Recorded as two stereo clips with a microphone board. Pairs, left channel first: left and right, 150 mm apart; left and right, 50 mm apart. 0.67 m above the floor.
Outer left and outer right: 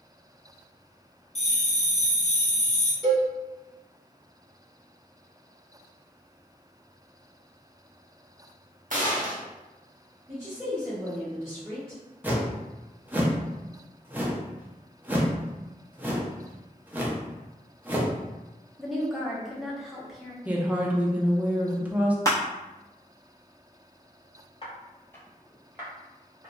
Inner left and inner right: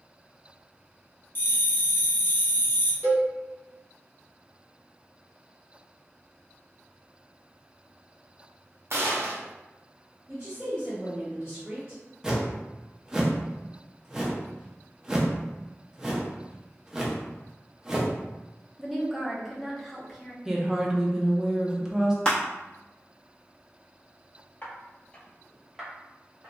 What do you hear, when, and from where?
1.4 s a bell: 50° left (ahead or behind), 0.6 m
3.0 s a cowbell: 35° right (ahead or behind), 1.9 m
8.9 s a gunshot: 60° right (ahead or behind), 0.7 m
10.3 s a woman speaking: 20° right (ahead or behind), 1.2 m
12.2 s a whoosh: 15° right (ahead or behind), 0.5 m
18.8 s a woman speaking: centre (ahead or behind), 0.7 m
20.4 s a woman speaking: 10° right (ahead or behind), 0.5 m
22.2 s crushing: 20° left (ahead or behind), 0.9 m
24.6 s footsteps: 40° left (ahead or behind), 0.8 m; by 26.5 s 25° right (ahead or behind), 1.4 m